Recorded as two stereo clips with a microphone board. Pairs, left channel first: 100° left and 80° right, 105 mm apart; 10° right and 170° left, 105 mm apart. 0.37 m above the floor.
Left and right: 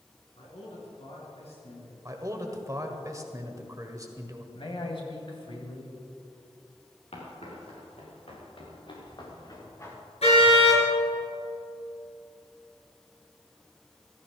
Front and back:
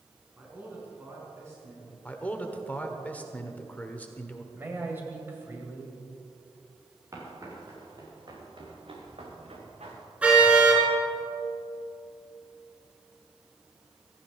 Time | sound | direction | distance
0.4 | a man speaking | 95° left | 4 m
2.0 | a man speaking | 75° right | 1.4 m
4.5 | a man speaking | 105° left | 2.5 m
7.1 | footsteps | 110° left | 5 m
10.2 | a car horn | 95° left | 3.5 m